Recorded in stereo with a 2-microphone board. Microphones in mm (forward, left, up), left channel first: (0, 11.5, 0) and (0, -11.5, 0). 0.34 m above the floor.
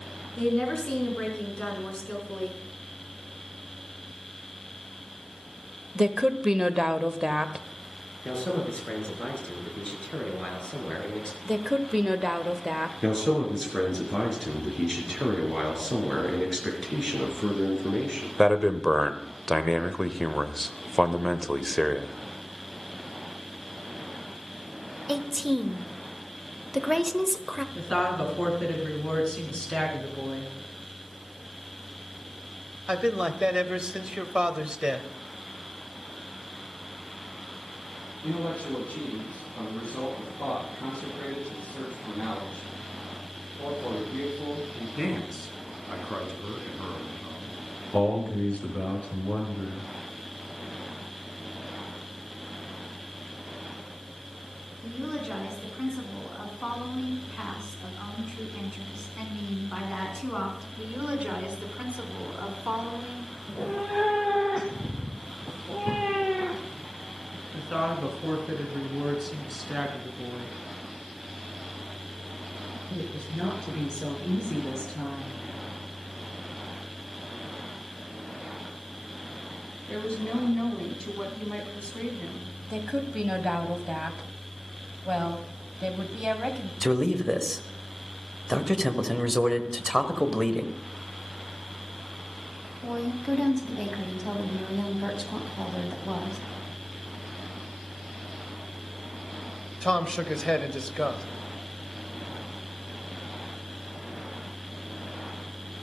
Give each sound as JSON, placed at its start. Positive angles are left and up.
{"t": 0.4, "sound": "a woman speaking", "side_deg": 40, "distance_m": 4.0}
{"t": 6.0, "sound": "a woman speaking", "side_deg": -25, "distance_m": 1.1}
{"t": 8.2, "sound": "a man speaking", "side_deg": 40, "distance_m": 4.5}
{"t": 11.4, "sound": "a woman speaking", "side_deg": -20, "distance_m": 1.1}
{"t": 13.0, "sound": "a man speaking", "side_deg": 5, "distance_m": 4.0}
{"t": 18.4, "sound": "a man speaking", "side_deg": 5, "distance_m": 1.0}
{"t": 25.1, "sound": "a woman speaking", "side_deg": 5, "distance_m": 0.9}
{"t": 27.8, "sound": "a woman speaking", "side_deg": 35, "distance_m": 4.0}
{"t": 32.9, "sound": "a man speaking", "side_deg": -35, "distance_m": 1.1}
{"t": 38.2, "sound": "a man speaking", "side_deg": 80, "distance_m": 8.0}
{"t": 45.0, "sound": "a man speaking", "side_deg": 10, "distance_m": 3.5}
{"t": 47.9, "sound": "a man speaking", "side_deg": 65, "distance_m": 4.5}
{"t": 54.8, "sound": "a woman speaking", "side_deg": 25, "distance_m": 4.0}
{"t": 60.8, "sound": "a woman speaking", "side_deg": -55, "distance_m": 2.5}
{"t": 63.4, "sound": "a cat meowing", "side_deg": 20, "distance_m": 2.5}
{"t": 67.5, "sound": "a woman speaking", "side_deg": -5, "distance_m": 3.5}
{"t": 72.9, "sound": "a woman speaking", "side_deg": 30, "distance_m": 5.5}
{"t": 79.9, "sound": "a woman speaking", "side_deg": 45, "distance_m": 3.5}
{"t": 82.7, "sound": "a woman speaking", "side_deg": -35, "distance_m": 2.0}
{"t": 86.8, "sound": "a man speaking", "side_deg": -5, "distance_m": 1.2}
{"t": 92.8, "sound": "a woman speaking", "side_deg": 5, "distance_m": 2.5}
{"t": 99.8, "sound": "a man speaking", "side_deg": 25, "distance_m": 1.1}